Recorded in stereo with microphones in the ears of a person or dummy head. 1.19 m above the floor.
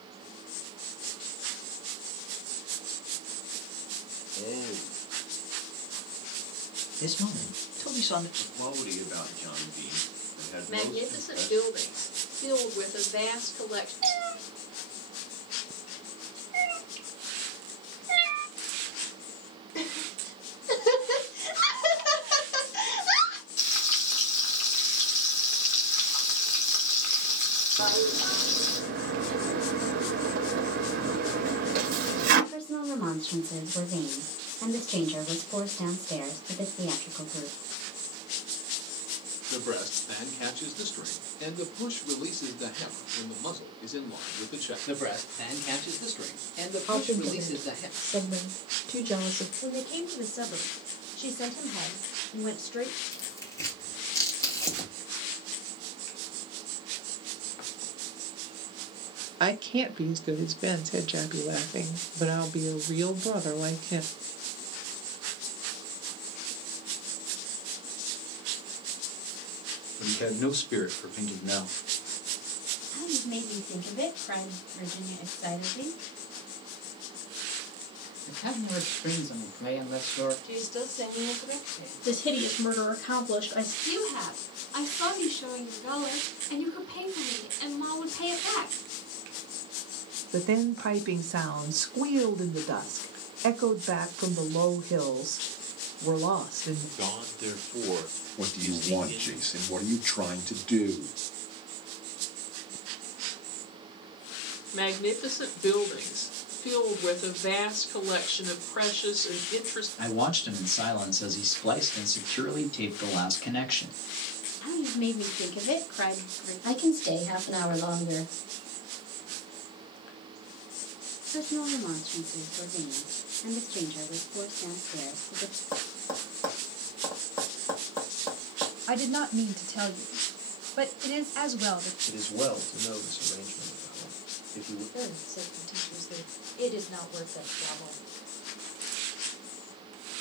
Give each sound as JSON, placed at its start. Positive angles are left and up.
{"t": 4.3, "sound": "a man speaking", "side_deg": 35, "distance_m": 1.2}
{"t": 7.0, "sound": "a man speaking", "side_deg": 60, "distance_m": 1.4}
{"t": 8.4, "sound": "a man speaking", "side_deg": 55, "distance_m": 1.8}
{"t": 10.7, "sound": "a woman speaking", "side_deg": 65, "distance_m": 1.6}
{"t": 14.0, "sound": "a cat meowing", "side_deg": -60, "distance_m": 0.8}
{"t": 19.8, "sound": "laughter", "side_deg": 55, "distance_m": 2.0}
{"t": 23.6, "sound": "frying", "side_deg": 35, "distance_m": 0.7}
{"t": 27.8, "sound": "a toilet flushing", "side_deg": -50, "distance_m": 0.8}
{"t": 32.5, "sound": "a woman speaking", "side_deg": 5, "distance_m": 1.5}
{"t": 39.5, "sound": "a man speaking", "side_deg": 75, "distance_m": 1.5}
{"t": 44.9, "sound": "a man speaking", "side_deg": 40, "distance_m": 1.4}
{"t": 46.9, "sound": "a woman speaking", "side_deg": 0, "distance_m": 0.6}
{"t": 49.6, "sound": "a woman speaking", "side_deg": 45, "distance_m": 1.1}
{"t": 53.1, "sound": "tearing paper", "side_deg": 15, "distance_m": 1.4}
{"t": 59.4, "sound": "a woman speaking", "side_deg": -25, "distance_m": 0.6}
{"t": 70.0, "sound": "a man speaking", "side_deg": 60, "distance_m": 1.3}
{"t": 72.9, "sound": "a woman speaking", "side_deg": 55, "distance_m": 2.0}
{"t": 78.3, "sound": "a man speaking", "side_deg": 65, "distance_m": 1.7}
{"t": 80.4, "sound": "a woman speaking", "side_deg": 65, "distance_m": 2.0}
{"t": 82.0, "sound": "a woman speaking", "side_deg": 75, "distance_m": 1.5}
{"t": 83.8, "sound": "a woman speaking", "side_deg": 75, "distance_m": 2.5}
{"t": 90.3, "sound": "a woman speaking", "side_deg": -75, "distance_m": 0.7}
{"t": 97.0, "sound": "a man speaking", "side_deg": -30, "distance_m": 0.9}
{"t": 98.4, "sound": "a man speaking", "side_deg": 5, "distance_m": 1.1}
{"t": 104.7, "sound": "a woman speaking", "side_deg": 55, "distance_m": 1.3}
{"t": 110.0, "sound": "a man speaking", "side_deg": 55, "distance_m": 2.0}
{"t": 114.6, "sound": "a woman speaking", "side_deg": 70, "distance_m": 1.1}
{"t": 116.6, "sound": "a woman speaking", "side_deg": 70, "distance_m": 1.8}
{"t": 121.3, "sound": "a woman speaking", "side_deg": 60, "distance_m": 1.8}
{"t": 125.7, "sound": "tapping", "side_deg": 15, "distance_m": 1.7}
{"t": 128.9, "sound": "a woman speaking", "side_deg": -70, "distance_m": 0.5}
{"t": 132.1, "sound": "a man speaking", "side_deg": 55, "distance_m": 1.8}
{"t": 134.9, "sound": "a woman speaking", "side_deg": 50, "distance_m": 1.2}